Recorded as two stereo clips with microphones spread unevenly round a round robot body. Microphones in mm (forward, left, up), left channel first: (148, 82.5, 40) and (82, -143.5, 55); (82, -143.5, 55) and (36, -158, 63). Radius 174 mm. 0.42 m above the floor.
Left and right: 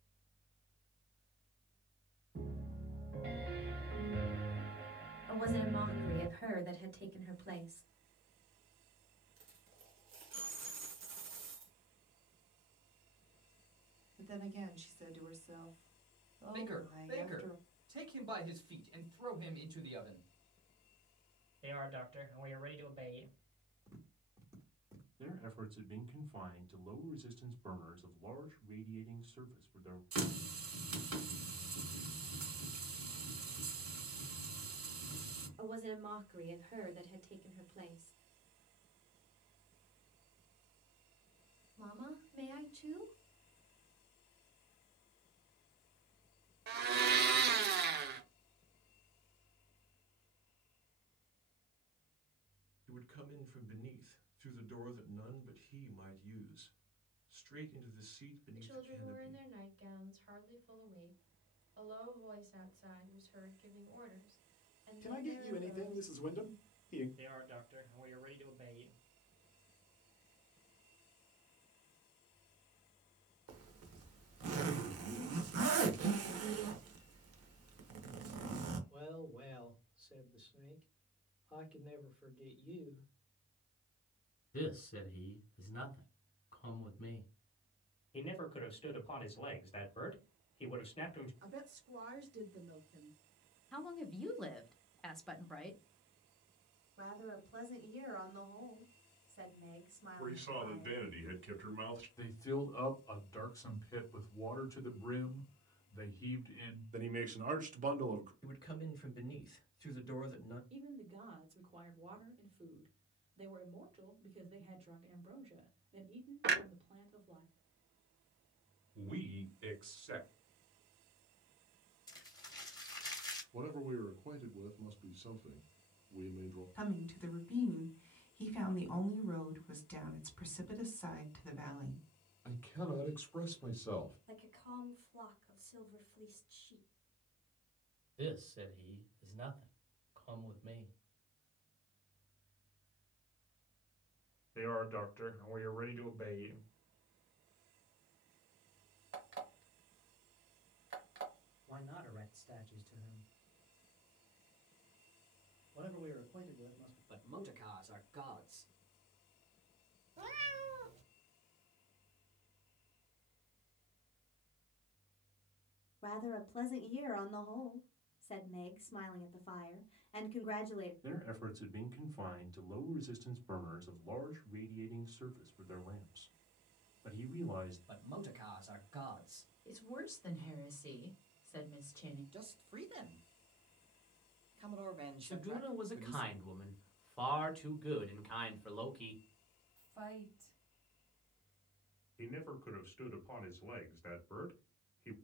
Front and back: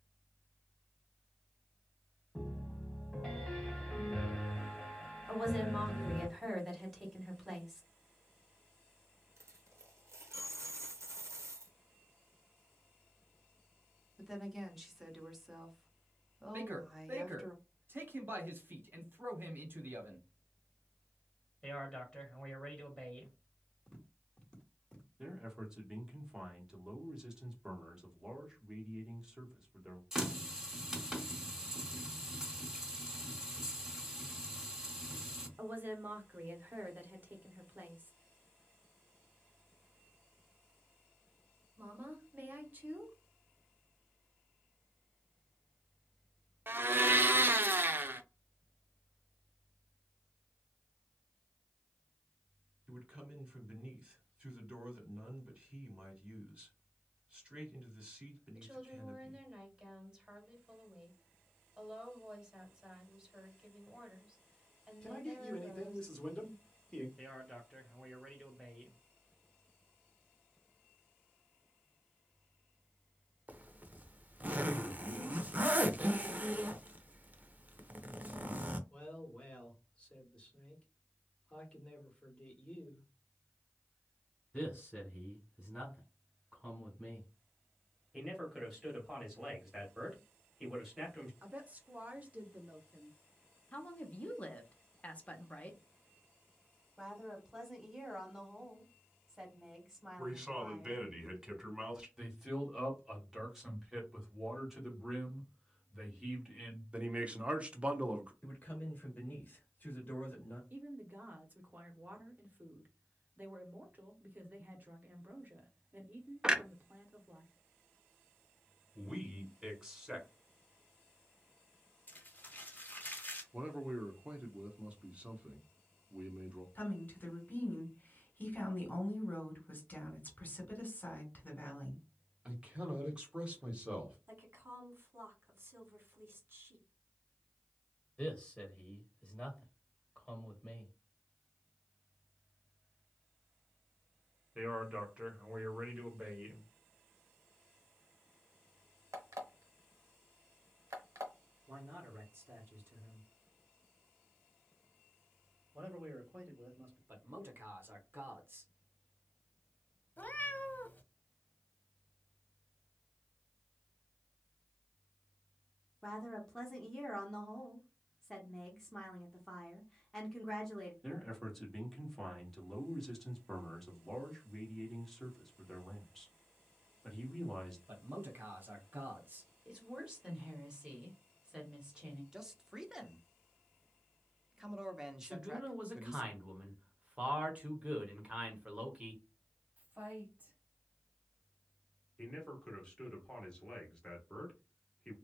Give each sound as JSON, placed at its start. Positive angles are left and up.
{"t": 2.4, "sound": "a piano", "azimuth_deg": -60, "distance_m": 1.5}
{"t": 5.3, "sound": "a woman speaking", "azimuth_deg": -75, "distance_m": 2.0}
{"t": 9.4, "sound": "a dropped coin", "azimuth_deg": -145, "distance_m": 0.8}
{"t": 14.2, "sound": "a woman speaking", "azimuth_deg": -65, "distance_m": 1.3}
{"t": 16.5, "sound": "a man speaking", "azimuth_deg": -175, "distance_m": 0.9}
{"t": 21.6, "sound": "a man speaking", "azimuth_deg": -50, "distance_m": 1.6}
{"t": 23.9, "sound": "tapping", "azimuth_deg": -30, "distance_m": 1.5}
{"t": 25.2, "sound": "a man speaking", "azimuth_deg": -85, "distance_m": 1.3}
{"t": 30.1, "sound": "a running tap", "azimuth_deg": -80, "distance_m": 1.4}
{"t": 35.6, "sound": "a woman speaking", "azimuth_deg": -145, "distance_m": 0.9}
{"t": 41.8, "sound": "a woman speaking", "azimuth_deg": -145, "distance_m": 1.3}
{"t": 46.7, "sound": "a blender", "azimuth_deg": -130, "distance_m": 0.5}
{"t": 52.9, "sound": "a man speaking", "azimuth_deg": -100, "distance_m": 2.0}
{"t": 58.5, "sound": "a woman speaking", "azimuth_deg": -90, "distance_m": 2.0}
{"t": 65.0, "sound": "a man speaking", "azimuth_deg": 70, "distance_m": 0.9}
{"t": 67.2, "sound": "a man speaking", "azimuth_deg": -60, "distance_m": 0.8}
{"t": 73.5, "sound": "a zipper", "azimuth_deg": -100, "distance_m": 0.7}
{"t": 78.9, "sound": "a man speaking", "azimuth_deg": -20, "distance_m": 1.6}
{"t": 84.5, "sound": "a man speaking", "azimuth_deg": 95, "distance_m": 1.1}
{"t": 88.1, "sound": "a man speaking", "azimuth_deg": 100, "distance_m": 1.0}
{"t": 91.4, "sound": "a woman speaking", "azimuth_deg": -105, "distance_m": 0.9}
{"t": 93.7, "sound": "a woman speaking", "azimuth_deg": -10, "distance_m": 1.1}
{"t": 97.0, "sound": "a woman speaking", "azimuth_deg": -80, "distance_m": 1.8}
{"t": 100.2, "sound": "a man speaking", "azimuth_deg": -85, "distance_m": 2.5}
{"t": 102.2, "sound": "a man speaking", "azimuth_deg": 105, "distance_m": 1.1}
{"t": 106.9, "sound": "a man speaking", "azimuth_deg": -105, "distance_m": 0.8}
{"t": 108.4, "sound": "a man speaking", "azimuth_deg": 15, "distance_m": 1.4}
{"t": 110.7, "sound": "a woman speaking", "azimuth_deg": -145, "distance_m": 1.0}
{"t": 116.4, "sound": "a clunk", "azimuth_deg": -80, "distance_m": 0.7}
{"t": 119.0, "sound": "a man speaking", "azimuth_deg": -80, "distance_m": 2.0}
{"t": 122.1, "sound": "crumpling", "azimuth_deg": 10, "distance_m": 1.3}
{"t": 123.5, "sound": "a man speaking", "azimuth_deg": -110, "distance_m": 0.9}
{"t": 126.8, "sound": "a woman speaking", "azimuth_deg": -5, "distance_m": 1.9}
{"t": 132.4, "sound": "a man speaking", "azimuth_deg": 135, "distance_m": 0.8}
{"t": 134.3, "sound": "a woman speaking", "azimuth_deg": -145, "distance_m": 1.6}
{"t": 138.2, "sound": "a man speaking", "azimuth_deg": -50, "distance_m": 1.4}
{"t": 144.6, "sound": "a man speaking", "azimuth_deg": 135, "distance_m": 0.8}
{"t": 149.1, "sound": "an alarm clock", "azimuth_deg": -155, "distance_m": 0.8}
{"t": 151.7, "sound": "a man speaking", "azimuth_deg": -140, "distance_m": 1.8}
{"t": 155.7, "sound": "a man speaking", "azimuth_deg": -135, "distance_m": 1.4}
{"t": 157.1, "sound": "a man speaking", "azimuth_deg": -135, "distance_m": 1.1}
{"t": 160.2, "sound": "a cat meowing", "azimuth_deg": -40, "distance_m": 0.8}
{"t": 166.0, "sound": "a woman speaking", "azimuth_deg": 65, "distance_m": 0.8}
{"t": 171.0, "sound": "a man speaking", "azimuth_deg": -40, "distance_m": 1.4}
{"t": 177.9, "sound": "a man speaking", "azimuth_deg": -175, "distance_m": 1.0}
{"t": 179.7, "sound": "a woman speaking", "azimuth_deg": 130, "distance_m": 0.9}
{"t": 182.3, "sound": "a man speaking", "azimuth_deg": -75, "distance_m": 0.8}
{"t": 185.2, "sound": "a man speaking", "azimuth_deg": 150, "distance_m": 0.8}
{"t": 189.8, "sound": "a woman speaking", "azimuth_deg": 180, "distance_m": 1.2}
{"t": 192.2, "sound": "a man speaking", "azimuth_deg": 15, "distance_m": 1.4}